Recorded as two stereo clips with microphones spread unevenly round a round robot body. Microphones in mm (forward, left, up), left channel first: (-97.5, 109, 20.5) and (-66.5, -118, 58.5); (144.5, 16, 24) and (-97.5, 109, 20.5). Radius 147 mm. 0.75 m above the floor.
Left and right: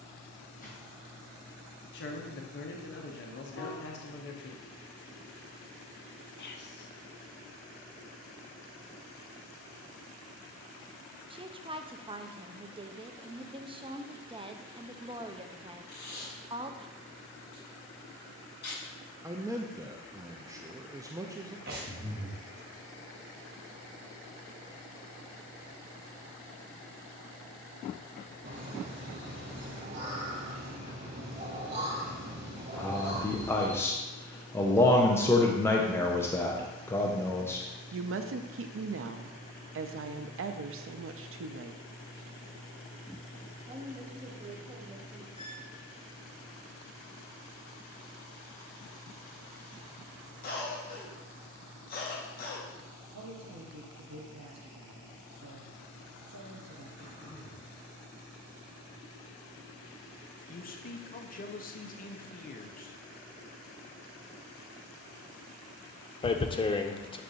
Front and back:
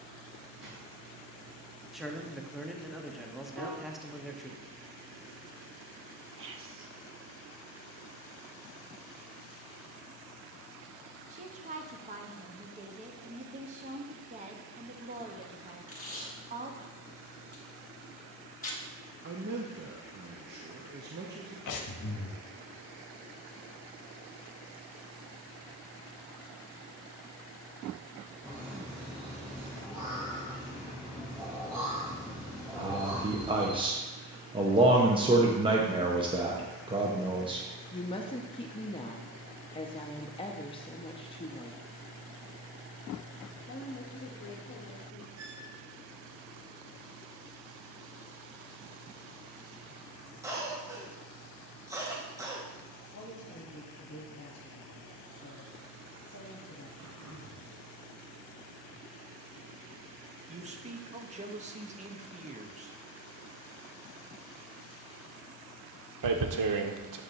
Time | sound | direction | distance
0.6 | a drawer | 150° left | 3 m
1.9 | a man speaking | 70° left | 0.9 m
3.5 | a piano | 140° left | 3 m
6.4 | whispering | 125° left | 1.1 m
11.3 | a woman speaking | 155° right | 0.7 m
15.9 | tape being pulled | 40° left | 2.5 m
19.2 | a man speaking | 165° right | 0.6 m
21.7 | breathing | 25° right | 0.8 m
28.4 | laughter | 115° right | 3 m
32.8 | a man speaking | 130° left | 0.8 m
37.9 | a woman speaking | 85° right | 0.6 m
43.7 | a woman speaking | 15° right | 0.8 m
45.4 | a squeak | 160° left | 1.8 m
50.4 | a cough | 85° left | 1.2 m
53.1 | a man speaking | 65° right | 0.9 m
57.0 | throat clearing | 145° left | 2.5 m
60.5 | a man speaking | 105° left | 0.8 m
66.2 | tearing paper | 170° left | 0.6 m